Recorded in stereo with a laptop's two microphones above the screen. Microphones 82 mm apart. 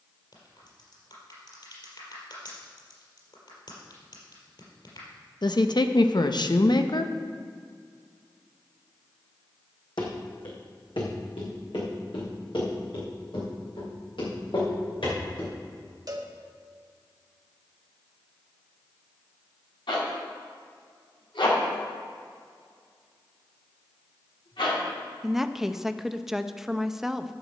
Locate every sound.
0.3 s a crack: 60° left (ahead or behind), 4.5 m
5.4 s a woman speaking: 60° left (ahead or behind), 0.8 m
10.0 s running footsteps: 70° left (ahead or behind), 2.5 m; by 15.5 s 75° left (ahead or behind), 8.5 m
16.1 s a cowbell: 50° right (ahead or behind), 1.1 m
19.9 s a zipper: 80° left, 2.5 m
25.2 s a woman speaking: 5° right (ahead or behind), 0.7 m